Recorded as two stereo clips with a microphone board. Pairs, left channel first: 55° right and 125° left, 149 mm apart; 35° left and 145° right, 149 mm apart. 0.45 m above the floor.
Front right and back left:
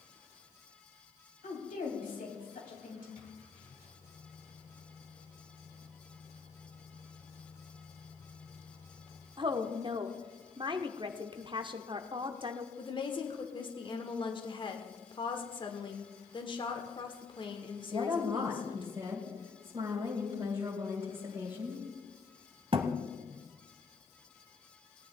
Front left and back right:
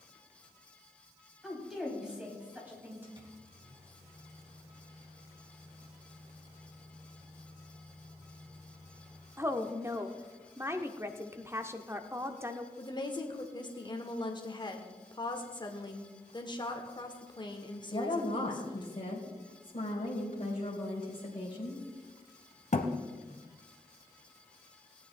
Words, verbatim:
How dare you say such a thing to me? Oh, no. My regrets and compassion are all done away. With amazing quickness, the animal lunged ahead, paused suddenly, then shot across the plain in a series of leaps. He said, smiling in pleasurable anticipation.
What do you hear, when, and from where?
1.4 s a woman speaking: 60° right, 3.5 m; by 3.1 s 70° right, 4 m
3.2 s a microwave: 90° right, 2.5 m
9.4 s a woman speaking: 155° left, 0.9 m
12.8 s a woman speaking: 15° right, 1.4 m
17.9 s a woman speaking: 75° left, 2.5 m
22.7 s a thud: 70° left, 1.0 m